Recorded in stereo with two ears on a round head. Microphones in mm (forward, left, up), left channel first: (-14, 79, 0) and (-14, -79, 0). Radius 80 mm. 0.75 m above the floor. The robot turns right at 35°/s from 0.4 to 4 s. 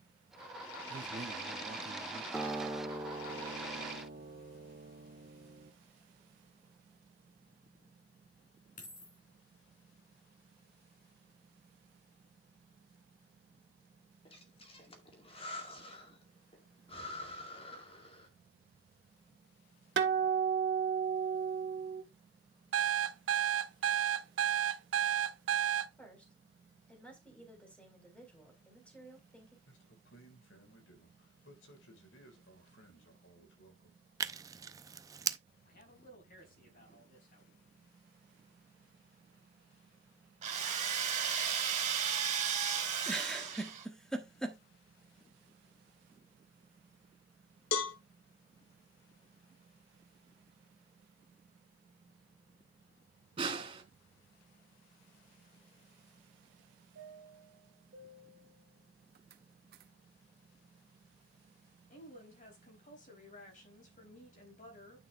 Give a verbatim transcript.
Must be either the same individual or immaterial thinking. Just a plain family dinner, but such as it is, our friends are always welcome. I have a little heresy about all this, however. Has compulsory rations for meat and butter,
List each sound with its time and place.
0.9 s a man speaking: 80° right, 1.1 m; by 2.2 s 35° right, 1.1 m
2.3 s a guitar: 175° right, 1.7 m; by 5.7 s 120° right, 1.7 m
8.8 s a dropped coin: 50° left (ahead or behind), 3 m
14.2 s breathing: 35° left (ahead or behind), 2 m
20.0 s a guitar: 60° right (ahead or behind), 1.5 m
22.7 s an alarm clock: 80° right, 0.7 m
26.0 s a woman speaking: 10° left (ahead or behind), 3.5 m
29.7 s a man speaking: 75° left (ahead or behind), 3.5 m
34.2 s tearing paper: 20° right (ahead or behind), 0.6 m
35.6 s a man speaking: 55° left (ahead or behind), 4.5 m
40.4 s a drill: 40° right (ahead or behind), 3 m
43.1 s a giggle: 5° left (ahead or behind), 1.5 m
47.7 s a cowbell: 75° left (ahead or behind), 1.1 m
53.4 s a snare drum: 30° right (ahead or behind), 4 m
57.0 s a chime: 60° right (ahead or behind), 1.2 m
61.9 s a woman speaking: 50° left (ahead or behind), 4.5 m